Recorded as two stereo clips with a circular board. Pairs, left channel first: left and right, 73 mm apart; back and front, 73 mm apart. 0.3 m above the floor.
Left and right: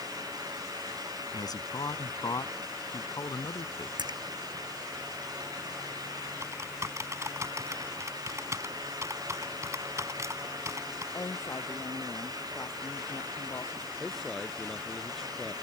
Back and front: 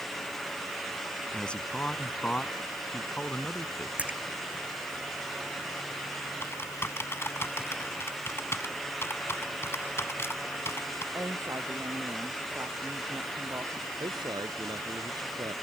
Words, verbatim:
And as he fought and fought, he called another fish. Inside the young man, fastening his neck convulsively. His sides were like a little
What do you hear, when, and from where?
1.3 s a man speaking: 105° left
4.0 s a splash: 75° right
6.4 s typing on a keyboard: 130° right
11.1 s a woman speaking: 45° left
14.0 s a man speaking: 5° left